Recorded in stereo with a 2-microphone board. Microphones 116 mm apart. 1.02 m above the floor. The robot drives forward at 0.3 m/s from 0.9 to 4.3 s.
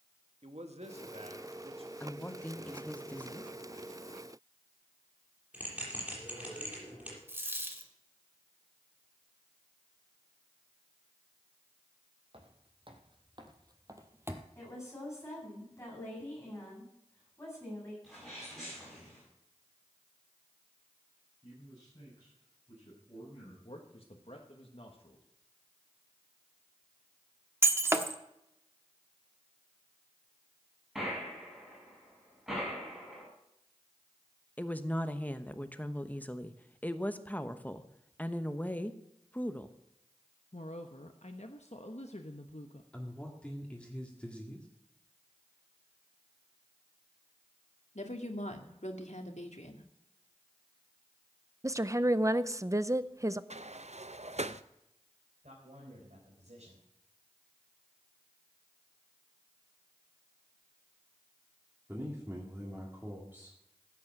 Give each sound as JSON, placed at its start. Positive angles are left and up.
{"t": 0.4, "sound": "a man speaking", "side_deg": -65, "distance_m": 1.7}
{"t": 2.0, "sound": "a man speaking", "side_deg": 15, "distance_m": 1.1}
{"t": 5.5, "sound": "a bell", "side_deg": -10, "distance_m": 6.5}
{"t": 7.3, "sound": "a dropped coin", "side_deg": -20, "distance_m": 1.8}
{"t": 12.3, "sound": "footsteps", "side_deg": -55, "distance_m": 2.5}
{"t": 14.6, "sound": "a woman speaking", "side_deg": 25, "distance_m": 9.0}
{"t": 18.0, "sound": "a sneeze", "side_deg": 5, "distance_m": 8.0}
{"t": 21.4, "sound": "a man speaking", "side_deg": 35, "distance_m": 8.5}
{"t": 23.6, "sound": "a man speaking", "side_deg": 60, "distance_m": 1.6}
{"t": 27.6, "sound": "breaking glass", "side_deg": -20, "distance_m": 1.1}
{"t": 30.9, "sound": "a gunshot", "side_deg": 0, "distance_m": 7.0}
{"t": 34.6, "sound": "a woman speaking", "side_deg": 15, "distance_m": 1.0}
{"t": 40.5, "sound": "a woman speaking", "side_deg": 75, "distance_m": 1.0}
{"t": 42.9, "sound": "a man speaking", "side_deg": 10, "distance_m": 1.9}
{"t": 48.0, "sound": "a woman speaking", "side_deg": 85, "distance_m": 1.9}
{"t": 51.6, "sound": "a woman speaking", "side_deg": -25, "distance_m": 0.5}
{"t": 53.5, "sound": "a sliding door", "side_deg": -75, "distance_m": 0.6}
{"t": 55.4, "sound": "a man speaking", "side_deg": -90, "distance_m": 4.0}
{"t": 61.9, "sound": "a man speaking", "side_deg": -20, "distance_m": 2.5}